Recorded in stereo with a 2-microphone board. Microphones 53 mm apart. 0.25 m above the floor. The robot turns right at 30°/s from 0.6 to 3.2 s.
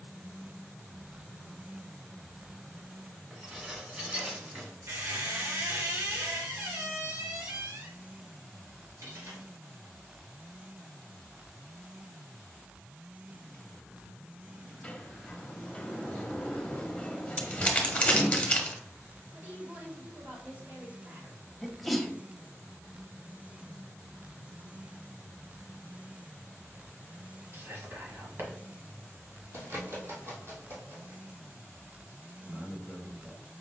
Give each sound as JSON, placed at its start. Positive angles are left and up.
{"t": 3.3, "sound": "dishes clattering", "side_deg": -20, "distance_m": 1.6}
{"t": 4.9, "sound": "a squeak", "side_deg": -50, "distance_m": 1.0}
{"t": 9.0, "sound": "a dropped coin", "side_deg": -75, "distance_m": 2.0}
{"t": 14.8, "sound": "a sliding door", "side_deg": 20, "distance_m": 0.7}
{"t": 17.4, "sound": "crumpling", "side_deg": 20, "distance_m": 1.1}
{"t": 19.3, "sound": "a woman speaking", "side_deg": -35, "distance_m": 2.0}
{"t": 21.6, "sound": "a sneeze", "side_deg": 0, "distance_m": 0.9}
{"t": 27.5, "sound": "whispering", "side_deg": -50, "distance_m": 1.6}
{"t": 29.5, "sound": "a bird", "side_deg": -60, "distance_m": 2.0}
{"t": 32.4, "sound": "a man speaking", "side_deg": -15, "distance_m": 0.9}